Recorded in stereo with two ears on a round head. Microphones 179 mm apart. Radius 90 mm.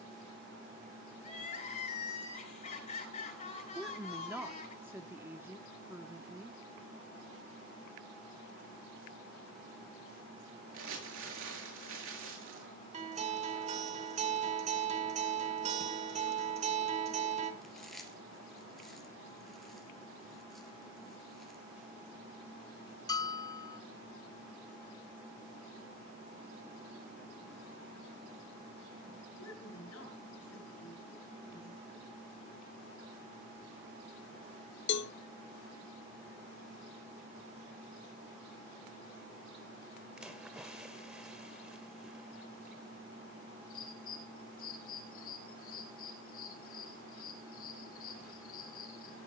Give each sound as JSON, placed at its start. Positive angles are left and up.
{"t": 1.2, "sound": "crying", "side_deg": 35, "distance_m": 8.5}
{"t": 3.8, "sound": "a woman speaking", "side_deg": -10, "distance_m": 1.2}
{"t": 10.7, "sound": "crumpling", "side_deg": -75, "distance_m": 7.5}
{"t": 12.9, "sound": "a guitar", "side_deg": -35, "distance_m": 2.5}
{"t": 17.6, "sound": "chewing", "side_deg": 0, "distance_m": 3.0}
{"t": 23.1, "sound": "a bell", "side_deg": 20, "distance_m": 0.8}
{"t": 29.4, "sound": "a woman speaking", "side_deg": 80, "distance_m": 6.5}
{"t": 34.9, "sound": "a cowbell", "side_deg": 65, "distance_m": 1.0}
{"t": 40.2, "sound": "a splash", "side_deg": -5, "distance_m": 1.9}
{"t": 43.7, "sound": "a bird", "side_deg": 75, "distance_m": 2.5}